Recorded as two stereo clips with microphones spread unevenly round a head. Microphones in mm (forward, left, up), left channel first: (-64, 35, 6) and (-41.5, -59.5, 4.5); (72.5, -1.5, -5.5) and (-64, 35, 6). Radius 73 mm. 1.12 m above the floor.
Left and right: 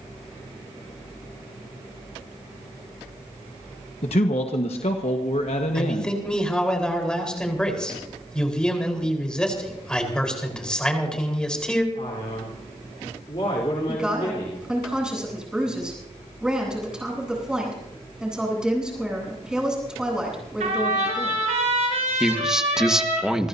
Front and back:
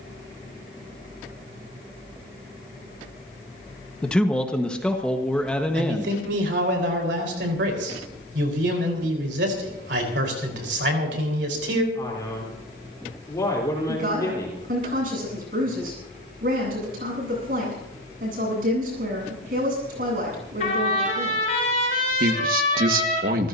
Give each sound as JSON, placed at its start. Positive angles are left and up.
{"t": 4.0, "sound": "a man speaking", "azimuth_deg": 70, "distance_m": 1.4}
{"t": 5.8, "sound": "a man speaking", "azimuth_deg": -175, "distance_m": 4.5}
{"t": 11.9, "sound": "a man speaking", "azimuth_deg": 50, "distance_m": 4.0}
{"t": 13.9, "sound": "a woman speaking", "azimuth_deg": -160, "distance_m": 9.5}
{"t": 20.6, "sound": "a trumpet", "azimuth_deg": -65, "distance_m": 9.0}
{"t": 22.2, "sound": "a man speaking", "azimuth_deg": -160, "distance_m": 1.6}